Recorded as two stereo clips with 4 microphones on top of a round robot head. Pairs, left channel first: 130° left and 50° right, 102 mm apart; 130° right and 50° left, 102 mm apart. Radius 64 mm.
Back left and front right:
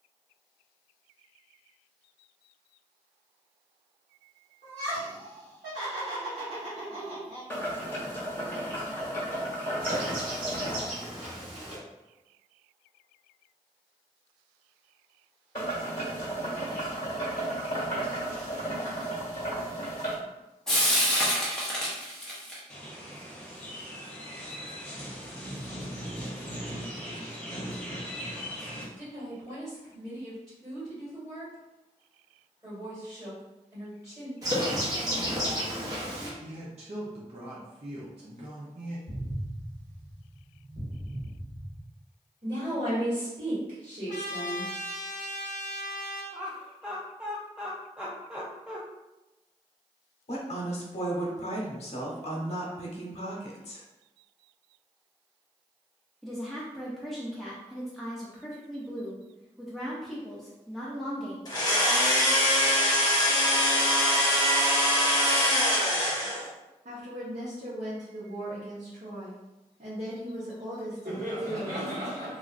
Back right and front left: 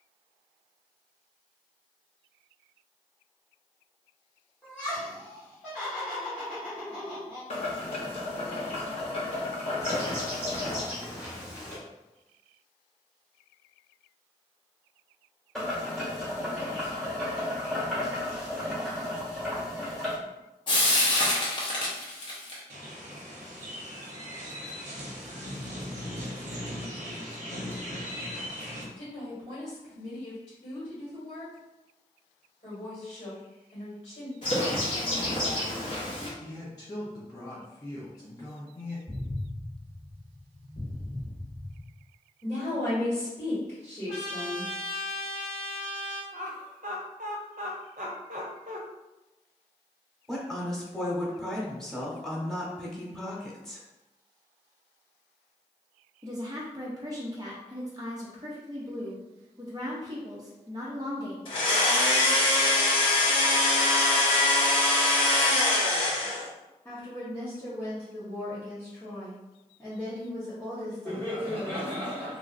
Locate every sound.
4.6 s laughter: 50° right, 1.0 m
7.5 s boiling: 160° right, 0.8 m
9.8 s a bird: 20° right, 1.5 m
15.6 s boiling: 145° left, 1.3 m
20.7 s frying: 145° right, 0.6 m
22.7 s a bird: 55° left, 0.7 m
29.0 s a woman speaking: 110° right, 2.0 m
34.4 s a bird: 95° right, 0.7 m
36.4 s a man speaking: 75° right, 0.6 m
39.1 s an explosion: 75° right, 2.0 m
42.4 s a woman speaking: 75° right, 1.9 m
44.1 s a trumpet: 105° right, 1.8 m
46.3 s laughter: 35° left, 0.6 m
50.3 s a woman speaking: 145° left, 0.8 m
56.2 s a woman speaking: 45° left, 0.5 m
61.5 s a blender: 175° right, 0.9 m
66.8 s a woman speaking: 60° right, 0.9 m
71.0 s laughter: 55° right, 1.2 m